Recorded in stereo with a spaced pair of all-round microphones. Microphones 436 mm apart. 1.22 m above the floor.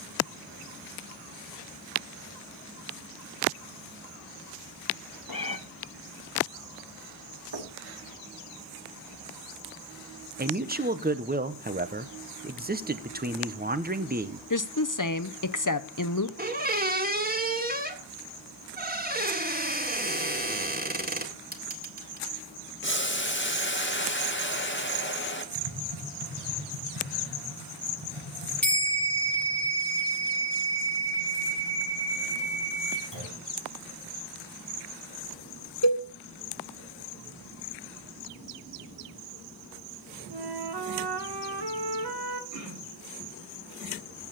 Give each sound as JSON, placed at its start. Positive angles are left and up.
{"t": 5.3, "sound": "a cat meowing", "side_deg": 50, "distance_m": 0.8}
{"t": 7.5, "sound": "knocking", "side_deg": -80, "distance_m": 2.5}
{"t": 10.4, "sound": "a man speaking", "side_deg": -20, "distance_m": 0.9}
{"t": 14.5, "sound": "a woman speaking", "side_deg": 45, "distance_m": 0.8}
{"t": 16.4, "sound": "a squeak", "side_deg": -20, "distance_m": 1.8}
{"t": 22.8, "sound": "boiling", "side_deg": 25, "distance_m": 1.5}
{"t": 25.6, "sound": "tapping", "side_deg": -80, "distance_m": 8.0}
{"t": 28.6, "sound": "a bell", "side_deg": 5, "distance_m": 6.5}
{"t": 33.1, "sound": "a clunk", "side_deg": 50, "distance_m": 6.0}
{"t": 35.8, "sound": "a cowbell", "side_deg": 40, "distance_m": 1.4}
{"t": 40.3, "sound": "a flute", "side_deg": -60, "distance_m": 1.2}
{"t": 42.5, "sound": "throat clearing", "side_deg": 40, "distance_m": 7.0}